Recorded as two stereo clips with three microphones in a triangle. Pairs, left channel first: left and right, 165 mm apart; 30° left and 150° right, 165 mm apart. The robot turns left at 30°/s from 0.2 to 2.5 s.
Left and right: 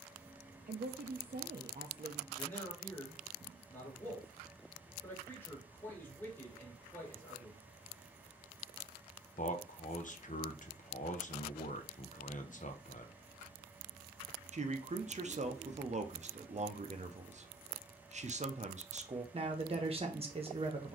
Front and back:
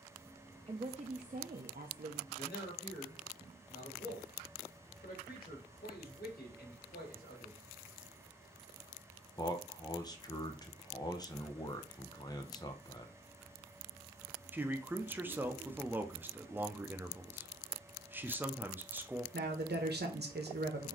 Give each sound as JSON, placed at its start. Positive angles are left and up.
{"t": 0.7, "sound": "a woman speaking", "azimuth_deg": -90, "distance_m": 0.5}
{"t": 2.4, "sound": "a man speaking", "azimuth_deg": 20, "distance_m": 1.8}
{"t": 9.4, "sound": "a man speaking", "azimuth_deg": 90, "distance_m": 0.6}
{"t": 14.5, "sound": "a man speaking", "azimuth_deg": -75, "distance_m": 0.5}
{"t": 19.3, "sound": "a man speaking", "azimuth_deg": -145, "distance_m": 0.9}